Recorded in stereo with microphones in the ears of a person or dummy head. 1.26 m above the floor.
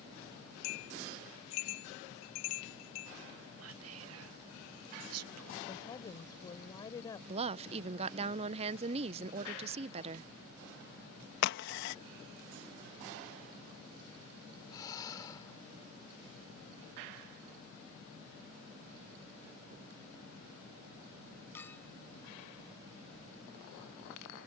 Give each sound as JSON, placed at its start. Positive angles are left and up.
{"t": 0.6, "sound": "a bell", "side_deg": 75}
{"t": 3.6, "sound": "whispering", "side_deg": -80}
{"t": 5.7, "sound": "a woman speaking", "side_deg": 25}
{"t": 7.3, "sound": "a woman speaking", "side_deg": -35}
{"t": 11.4, "sound": "a crack", "side_deg": 65}
{"t": 14.7, "sound": "breathing", "side_deg": 20}
{"t": 21.6, "sound": "a clink", "side_deg": 15}